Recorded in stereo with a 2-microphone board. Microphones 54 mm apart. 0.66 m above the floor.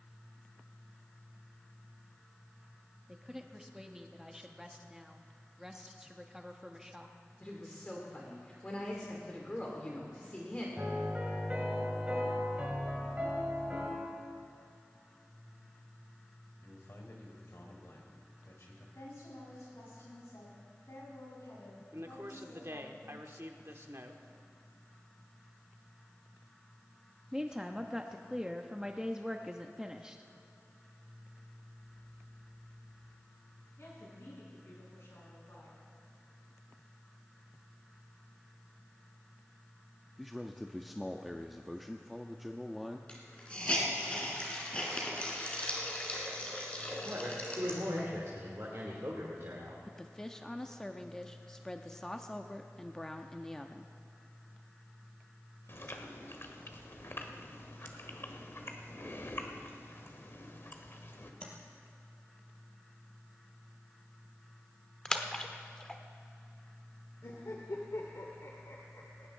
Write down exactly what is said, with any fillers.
They couldn't persuade me that I should rest now. Rest to recover from a shock. But it was so funny. When I expected a girl, you know, to see him. You will find that you have drawn a blank. Conchita? Thanks to Mother Sebastian said, farewell, Ricardo. In the course of the day, I received this note. Meantime, I've got to clear, for my day's work isn't finished. These relatively small areas of ocean follow the general line. Well, it was more interesting what Andy Foger would turn out. Put the fish on a serving dish, spread the sauce over it, and brown in the oven.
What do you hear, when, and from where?
3.1 s a woman speaking: 10° right (ahead or behind), 1.2 m
7.4 s a woman speaking: 20° left (ahead or behind), 2.5 m
10.8 s a piano: 25° right (ahead or behind), 3.5 m
16.6 s a man speaking: 55° left (ahead or behind), 3.5 m
18.9 s a woman speaking: 75° left (ahead or behind), 6.5 m
21.9 s a man speaking: 55° right (ahead or behind), 1.4 m
27.3 s a woman speaking: 10° right (ahead or behind), 0.8 m
33.8 s a woman speaking: 55° left (ahead or behind), 7 m
40.2 s a man speaking: centre (ahead or behind), 0.7 m
43.1 s a hiss: 25° left (ahead or behind), 3 m
47.0 s a man speaking: 60° right (ahead or behind), 2.5 m
49.8 s a woman speaking: 10° left (ahead or behind), 0.7 m
55.7 s chewing: 45° left (ahead or behind), 1.3 m
61.4 s tapping: 20° left (ahead or behind), 3 m
65.0 s a splash: 15° left (ahead or behind), 1.0 m
67.2 s laughter: 75° left (ahead or behind), 1.6 m